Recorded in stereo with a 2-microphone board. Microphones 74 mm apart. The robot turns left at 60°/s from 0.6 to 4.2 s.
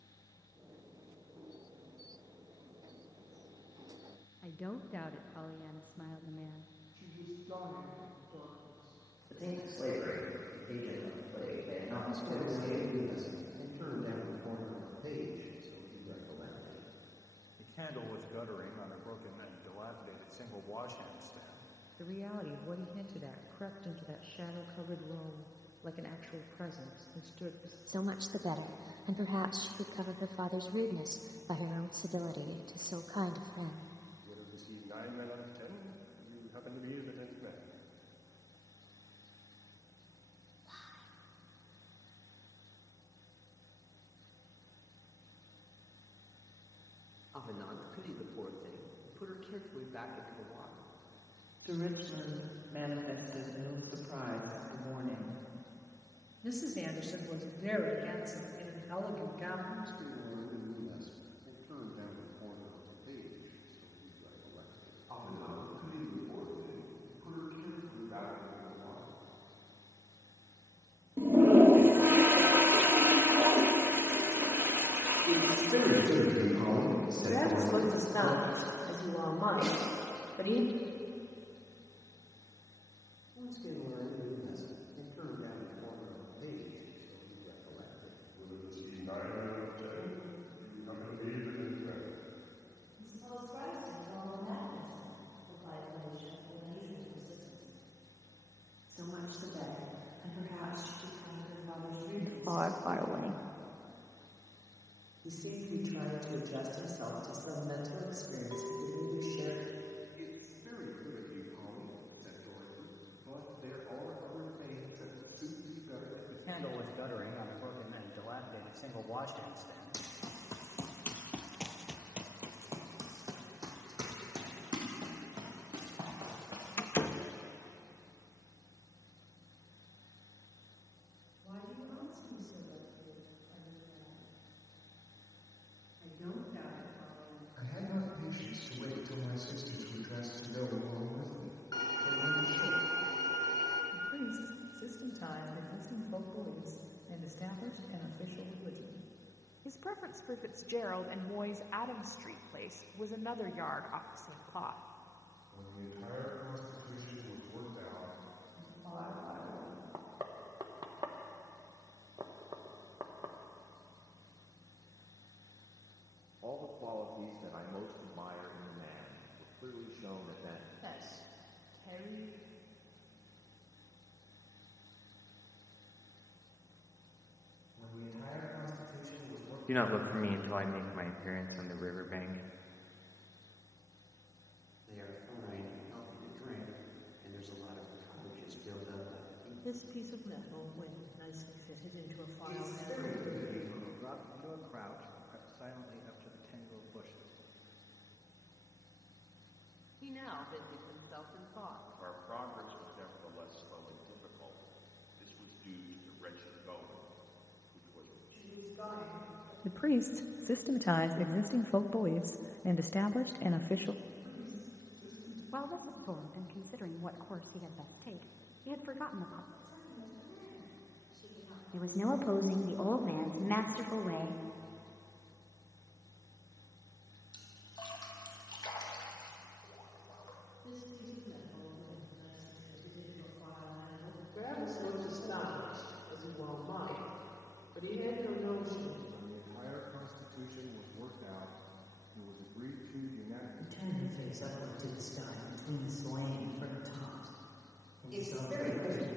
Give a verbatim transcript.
I don't doubt it, Pollyanna, smiled the man. She was dying in the darkness. The pink slavery, agent of the plague, had not still escaped Lucas and turned down the corner of the page, so he recollected. The candle was guttering on a broken and dilapidated single washhand stand. The reality of what he hinted at crept into that shadow-covered room like an actual presence and stood. So much the better, and perhaps she could cover her father's rudeness by her own civility to so kind a friend. Zero received nine right out of ten. You happen to be the tenth man. Avenant pitied the poor thing and put her carefully back into the water. The Richmond manifested no surprise at the warning. Missus Anderson was very handsome in an elegant gown. They were in the nest and turned down the corner of the page, so he recollected. Avenant pitied the poor thing and put her carefully back into the water. It's very good to be home. Travis looked astonished, as you all might, but he... Once they were in the nest and turned down the corner of the page, so he recollected. Will this be nine out of ten? You happen to be the tenth man. Miss Paul's Bryson followed that lesson, replied Felicia with unusual persistence. So much the better, and perhaps she could come to her father's dream far, far away. He seemed to be trying to adjust himself to some mental experience with the new shared. It's very good of you, Polly, said Dorothy, but there are other things that would suit you better. The candle was guttering on a broken and dilapidated single washhand stand. Why do you ask me so, Dorothy? I don't doubt it, Pollyanna. I had not patience to wait till my sisters were dressed to go along with me. But when the show... The priest, system time, existing folk beliefs, and established an official religion. His preference for Fitzgerald and Moy's Adams Street place was another yard off the same cloth. When the entire Constitution was worked out, I, I, all the qualities that I most admire in a man were clearly shown at that. That's Terry. When the entire Constitution was worked out. Do not look for me until I make my appearance on the riverbank. They are fine and healthy to drink, and there's a lot of cottages built up. This piece of metal, when nicely fitted into a file, dropped into a crouch and crept silently up to the tangled bushes. He now busied himself in thought. Our progress was nevertheless slow and difficult. This was due to the wretched going, which was she was dying. The priest systematized existing folk beliefs and established an official. While thus absorbed in considering what course he had best take, he had forgotten the puppet. There was no opposing the old man's masterful way. Travis looked astonished, as he well might, but he had no notion. When the entire Constitution was worked out, it was agreed to unanimously. Turn your face up to the sky between the slain for a top. It's very good.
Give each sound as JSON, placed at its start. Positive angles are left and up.
{"t": 4.4, "sound": "a woman speaking", "side_deg": 20, "distance_m": 0.7}
{"t": 6.9, "sound": "a woman speaking", "side_deg": -85, "distance_m": 1.7}
{"t": 9.3, "sound": "a man speaking", "side_deg": 15, "distance_m": 2.5}
{"t": 12.0, "sound": "a man speaking", "side_deg": -70, "distance_m": 4.0}
{"t": 17.6, "sound": "a man speaking", "side_deg": 45, "distance_m": 1.3}
{"t": 22.0, "sound": "a woman speaking", "side_deg": 15, "distance_m": 0.7}
{"t": 27.9, "sound": "a woman speaking", "side_deg": -70, "distance_m": 0.8}
{"t": 34.2, "sound": "a man speaking", "side_deg": -65, "distance_m": 1.3}
{"t": 40.6, "sound": "whispering", "side_deg": -5, "distance_m": 1.8}
{"t": 47.3, "sound": "a man speaking", "side_deg": 0, "distance_m": 1.7}
{"t": 51.6, "sound": "a woman speaking", "side_deg": -25, "distance_m": 2.5}
{"t": 56.4, "sound": "a woman speaking", "side_deg": 10, "distance_m": 2.0}
{"t": 59.7, "sound": "a man speaking", "side_deg": -80, "distance_m": 1.9}
{"t": 65.1, "sound": "a man speaking", "side_deg": -70, "distance_m": 4.5}
{"t": 71.2, "sound": "a toilet flushing", "side_deg": -30, "distance_m": 1.0}
{"t": 75.3, "sound": "a man speaking", "side_deg": -80, "distance_m": 3.5}
{"t": 77.3, "sound": "a woman speaking", "side_deg": 45, "distance_m": 2.0}
{"t": 79.6, "sound": "a snare drum", "side_deg": 0, "distance_m": 6.5}
{"t": 83.3, "sound": "a man speaking", "side_deg": 60, "distance_m": 3.0}
{"t": 88.3, "sound": "a man speaking", "side_deg": 80, "distance_m": 5.0}
{"t": 93.0, "sound": "a woman speaking", "side_deg": -40, "distance_m": 7.0}
{"t": 98.9, "sound": "a woman speaking", "side_deg": -35, "distance_m": 3.0}
{"t": 102.2, "sound": "a woman speaking", "side_deg": -30, "distance_m": 1.0}
{"t": 105.2, "sound": "a woman speaking", "side_deg": -65, "distance_m": 3.0}
{"t": 108.5, "sound": "a clink", "side_deg": -70, "distance_m": 0.9}
{"t": 110.2, "sound": "a man speaking", "side_deg": -30, "distance_m": 3.0}
{"t": 116.3, "sound": "a man speaking", "side_deg": 50, "distance_m": 1.5}
{"t": 119.9, "sound": "running footsteps", "side_deg": 55, "distance_m": 2.0}
{"t": 126.8, "sound": "a door slam", "side_deg": 30, "distance_m": 0.7}
{"t": 131.4, "sound": "a woman speaking", "side_deg": 0, "distance_m": 5.0}
{"t": 136.0, "sound": "a woman speaking", "side_deg": 30, "distance_m": 4.0}
{"t": 137.6, "sound": "a man speaking", "side_deg": 75, "distance_m": 5.5}
{"t": 141.7, "sound": "a violin", "side_deg": 65, "distance_m": 1.0}
{"t": 143.9, "sound": "a woman speaking", "side_deg": 45, "distance_m": 1.9}
{"t": 149.7, "sound": "a woman speaking", "side_deg": 40, "distance_m": 0.6}
{"t": 155.5, "sound": "a man speaking", "side_deg": -90, "distance_m": 4.5}
{"t": 158.6, "sound": "a woman speaking", "side_deg": -60, "distance_m": 6.0}
{"t": 159.9, "sound": "knocking", "side_deg": -70, "distance_m": 1.0}
{"t": 166.4, "sound": "a man speaking", "side_deg": -60, "distance_m": 0.9}
{"t": 170.8, "sound": "a woman speaking", "side_deg": -60, "distance_m": 1.7}
{"t": 177.8, "sound": "a man speaking", "side_deg": 85, "distance_m": 4.0}
{"t": 179.7, "sound": "a man speaking", "side_deg": 20, "distance_m": 0.9}
{"t": 184.9, "sound": "a man speaking", "side_deg": 0, "distance_m": 4.0}
{"t": 189.6, "sound": "a woman speaking", "side_deg": 40, "distance_m": 1.5}
{"t": 192.4, "sound": "a man speaking", "side_deg": 55, "distance_m": 5.5}
{"t": 193.9, "sound": "a man speaking", "side_deg": -10, "distance_m": 1.3}
{"t": 200.0, "sound": "a woman speaking", "side_deg": 15, "distance_m": 1.4}
{"t": 201.9, "sound": "a man speaking", "side_deg": 15, "distance_m": 1.8}
{"t": 208.3, "sound": "a woman speaking", "side_deg": 20, "distance_m": 6.5}
{"t": 209.6, "sound": "a woman speaking", "side_deg": 35, "distance_m": 0.6}
{"t": 214.0, "sound": "a woman speaking", "side_deg": -85, "distance_m": 4.5}
{"t": 215.5, "sound": "a woman speaking", "side_deg": 25, "distance_m": 0.8}
{"t": 219.5, "sound": "a woman speaking", "side_deg": 80, "distance_m": 5.0}
{"t": 221.7, "sound": "a woman speaking", "side_deg": 25, "distance_m": 1.0}
{"t": 227.3, "sound": "a splash", "side_deg": 75, "distance_m": 1.5}
{"t": 230.6, "sound": "a woman speaking", "side_deg": 80, "distance_m": 3.0}
{"t": 234.3, "sound": "a woman speaking", "side_deg": 70, "distance_m": 3.5}
{"t": 239.1, "sound": "a man speaking", "side_deg": -75, "distance_m": 1.3}
{"t": 243.6, "sound": "a man speaking", "side_deg": 50, "distance_m": 3.5}
{"t": 248.1, "sound": "a man speaking", "side_deg": -10, "distance_m": 6.5}